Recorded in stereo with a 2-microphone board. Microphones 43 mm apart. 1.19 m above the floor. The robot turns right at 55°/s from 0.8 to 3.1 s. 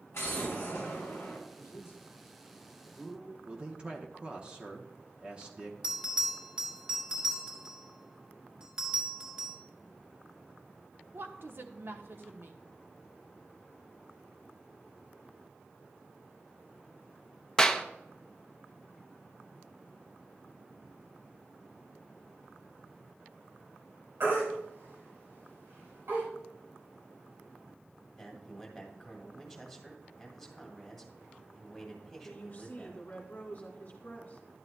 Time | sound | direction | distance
0.1 | an explosion | 85° left | 3 m
1.5 | a man speaking | 85° left | 1.6 m
3.5 | a man speaking | 30° right (ahead or behind) | 0.9 m
5.8 | a bell | 15° right (ahead or behind) | 1.6 m
11.1 | a woman speaking | 60° right (ahead or behind) | 0.9 m
17.6 | a clap | 15° left (ahead or behind) | 0.6 m
24.2 | a baby crying | 60° right (ahead or behind) | 4 m
28.2 | a man speaking | 5° left (ahead or behind) | 2 m
32.2 | a woman speaking | 40° left (ahead or behind) | 1.7 m